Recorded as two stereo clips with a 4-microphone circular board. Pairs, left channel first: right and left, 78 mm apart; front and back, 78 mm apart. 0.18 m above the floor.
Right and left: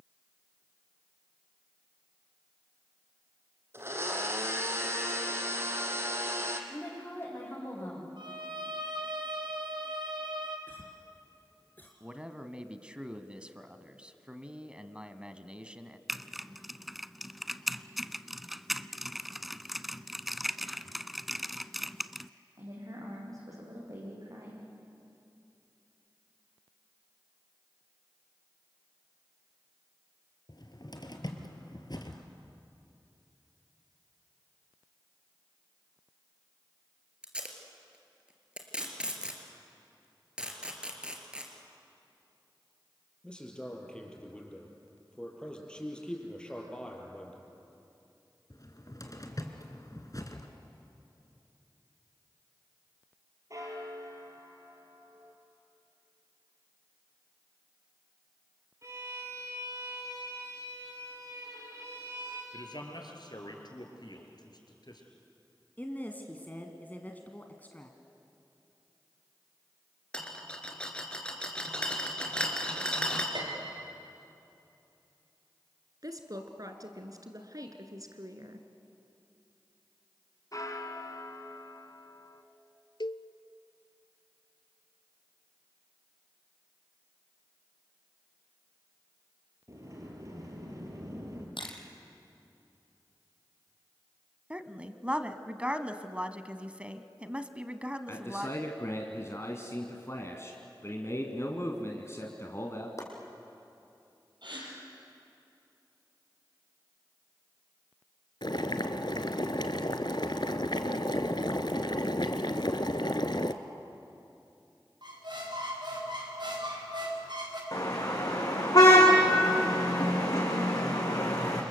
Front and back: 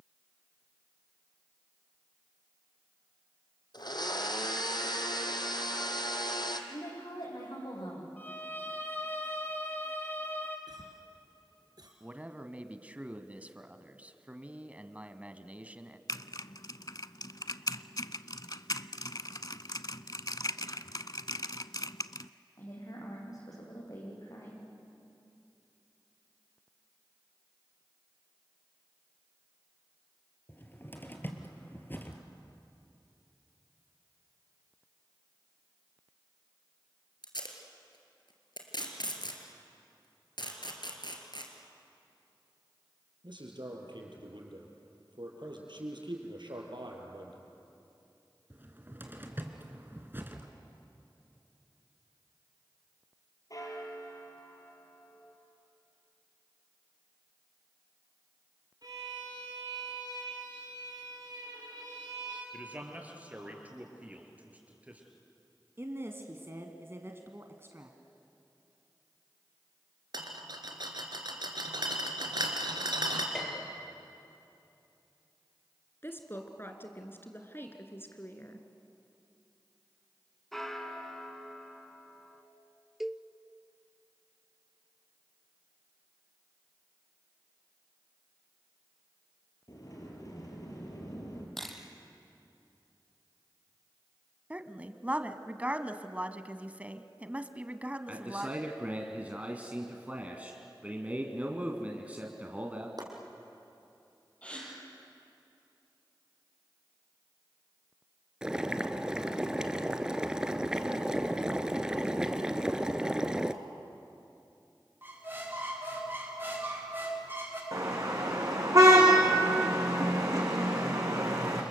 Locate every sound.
3.7 s a blender: 30° left, 2 m
6.7 s a woman speaking: 25° right, 9 m
8.2 s a violin: 70° left, 3 m
10.7 s a cough: 155° right, 2.5 m
12.0 s a man speaking: 145° left, 1.1 m
16.1 s typing on a keyboard: straight ahead, 0.6 m
22.6 s a woman speaking: 45° left, 9 m
30.5 s a cupboard door: 65° right, 2.5 m
37.2 s tape being pulled: 10° left, 3.5 m
43.2 s a man speaking: 170° right, 5 m
48.5 s a cupboard door: 120° right, 2.5 m
53.5 s a bell: 45° left, 3.5 m
58.8 s a violin: 140° left, 8 m
62.5 s a man speaking: 110° right, 4 m
65.8 s a woman speaking: 145° right, 1.6 m
70.1 s a rattle: 170° right, 2.5 m
73.3 s a piano: 80° left, 5 m
76.0 s a woman speaking: 55° left, 2.5 m
80.5 s a bell: 85° right, 1.8 m
83.0 s a cowbell: 95° right, 0.7 m
89.7 s a sliding door: 45° left, 4 m
91.6 s a camera shutter: 85° right, 2.5 m
94.5 s a woman speaking: 140° left, 1.0 m
98.1 s a man speaking: 120° right, 1.9 m
103.0 s chopping: 145° right, 4.5 m
104.4 s a gasp: 75° left, 6.5 m
108.4 s boiling: 100° right, 1.2 m
115.0 s a squeak: 115° left, 6.5 m
117.7 s a car horn: 135° right, 6 m